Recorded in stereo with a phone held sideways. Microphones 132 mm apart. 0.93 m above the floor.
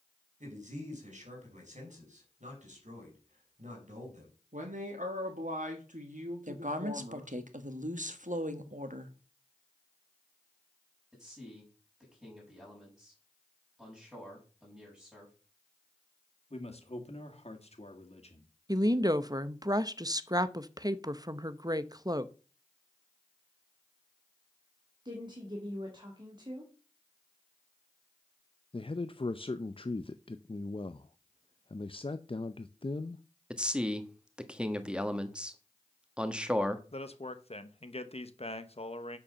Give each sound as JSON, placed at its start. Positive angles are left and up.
{"t": 0.4, "sound": "a man speaking", "side_deg": -60, "distance_m": 5.5}
{"t": 4.5, "sound": "a man speaking", "side_deg": -70, "distance_m": 1.6}
{"t": 6.5, "sound": "a woman speaking", "side_deg": -65, "distance_m": 1.4}
{"t": 11.1, "sound": "a man speaking", "side_deg": 0, "distance_m": 6.0}
{"t": 16.5, "sound": "a man speaking", "side_deg": 50, "distance_m": 2.0}
{"t": 18.7, "sound": "a woman speaking", "side_deg": -25, "distance_m": 0.7}
{"t": 25.1, "sound": "a woman speaking", "side_deg": -35, "distance_m": 2.5}
{"t": 28.7, "sound": "a man speaking", "side_deg": 40, "distance_m": 0.5}
{"t": 33.5, "sound": "a man speaking", "side_deg": -5, "distance_m": 1.3}
{"t": 36.9, "sound": "a man speaking", "side_deg": 45, "distance_m": 1.1}